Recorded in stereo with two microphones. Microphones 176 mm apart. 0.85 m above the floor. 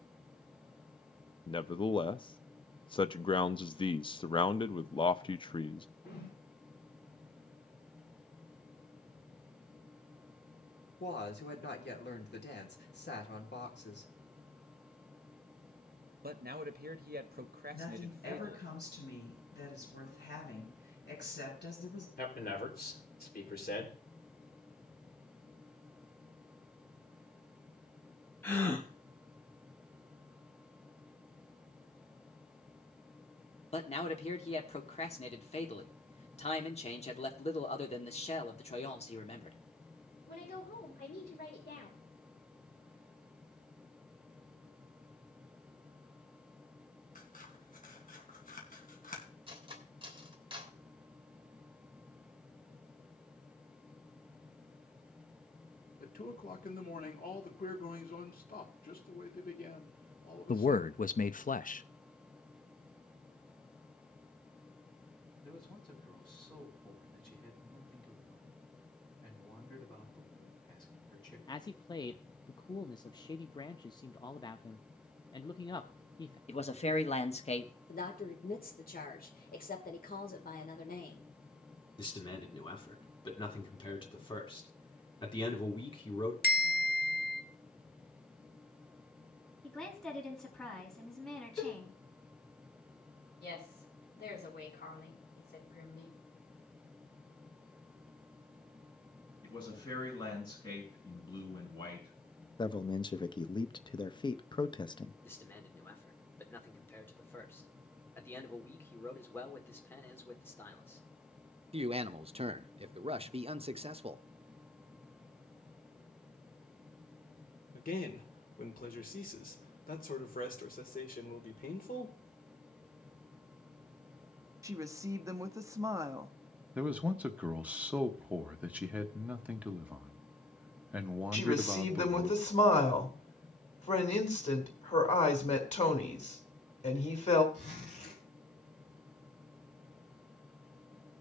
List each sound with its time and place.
1.5 s a man speaking: 30° left (ahead or behind), 0.5 m
6.0 s a whoosh: 70° left (ahead or behind), 5.5 m
11.0 s a woman speaking: 80° left, 2 m
16.2 s a man speaking: 60° right (ahead or behind), 0.6 m
17.7 s a woman speaking: 80° left, 5.5 m
22.2 s a man speaking: 60° left (ahead or behind), 4 m
28.4 s a gasp: 15° left (ahead or behind), 2.5 m
33.7 s a man speaking: 35° left (ahead or behind), 1.7 m
40.3 s a woman speaking: 75° left (ahead or behind), 2.5 m
47.1 s scissors: 50° left (ahead or behind), 2.5 m
49.5 s cutlery clinking: 30° right (ahead or behind), 1.7 m
56.0 s a man speaking: 55° left (ahead or behind), 2 m
60.5 s a man speaking: 50° left (ahead or behind), 0.5 m
65.4 s a man speaking: 25° left (ahead or behind), 5.5 m
71.5 s a man speaking: 25° left (ahead or behind), 0.5 m
76.5 s a man speaking: 35° left (ahead or behind), 1.1 m
77.9 s a woman speaking: 55° left (ahead or behind), 2.5 m
82.0 s a man speaking: 30° left (ahead or behind), 2 m
86.4 s a bell: 65° left (ahead or behind), 1.1 m
89.6 s a woman speaking: 5° left (ahead or behind), 4.5 m
91.6 s a cowbell: 25° left (ahead or behind), 6 m
93.4 s a woman speaking: 70° left (ahead or behind), 6 m
99.4 s a man speaking: 30° left (ahead or behind), 8.5 m
102.6 s a man speaking: 25° left (ahead or behind), 0.6 m
105.2 s a man speaking: 15° left (ahead or behind), 1.9 m
111.7 s a man speaking: 35° right (ahead or behind), 0.5 m
117.7 s a man speaking: 55° left (ahead or behind), 2.5 m
124.6 s a woman speaking: 20° right (ahead or behind), 0.9 m
126.8 s a man speaking: 10° right (ahead or behind), 0.9 m
131.3 s a woman speaking: 40° left (ahead or behind), 3 m
137.5 s a zipper: 40° left (ahead or behind), 6.5 m